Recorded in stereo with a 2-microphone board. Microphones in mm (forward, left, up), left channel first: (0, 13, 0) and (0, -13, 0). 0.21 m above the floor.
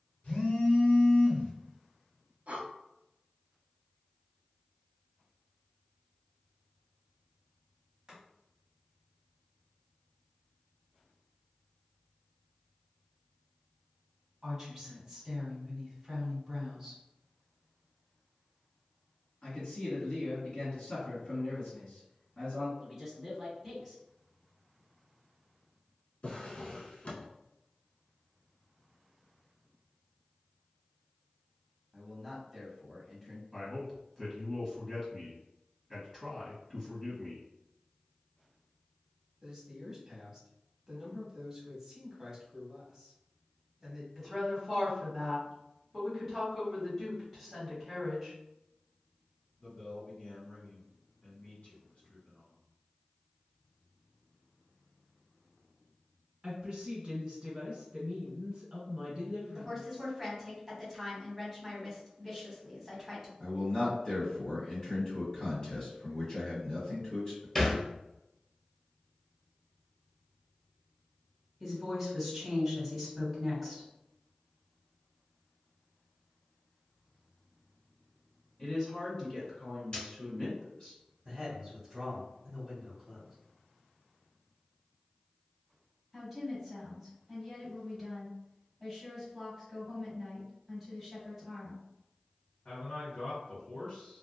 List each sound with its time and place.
0.2 s a phone buzzing: 50° left (ahead or behind), 1.5 m
2.5 s breathing: 65° right (ahead or behind), 0.5 m
8.1 s chopping: 30° right (ahead or behind), 1.3 m
14.4 s a woman speaking: 15° right (ahead or behind), 1.1 m
19.4 s a man speaking: 45° left (ahead or behind), 1.8 m
22.8 s a man speaking: 10° right (ahead or behind), 1.5 m
26.2 s a drawer: 50° left (ahead or behind), 0.6 m
31.9 s a man speaking: 5° left (ahead or behind), 1.0 m
33.5 s a man speaking: 5° left (ahead or behind), 1.4 m
39.4 s a man speaking: 20° right (ahead or behind), 1.0 m
44.1 s a woman speaking: centre (ahead or behind), 1.3 m
49.6 s a man speaking: 50° left (ahead or behind), 1.6 m
56.4 s a woman speaking: 35° right (ahead or behind), 1.5 m
59.5 s a woman speaking: centre (ahead or behind), 1.1 m
63.4 s a man speaking: 25° left (ahead or behind), 1.3 m
67.5 s a thud: 15° left (ahead or behind), 1.2 m
71.6 s a woman speaking: centre (ahead or behind), 1.2 m
78.6 s a woman speaking: 25° left (ahead or behind), 1.2 m
79.9 s a dropped coin: 40° left (ahead or behind), 1.5 m
81.2 s a man speaking: 25° right (ahead or behind), 1.7 m
86.1 s a woman speaking: 10° right (ahead or behind), 1.7 m
92.7 s a man speaking: 30° left (ahead or behind), 1.3 m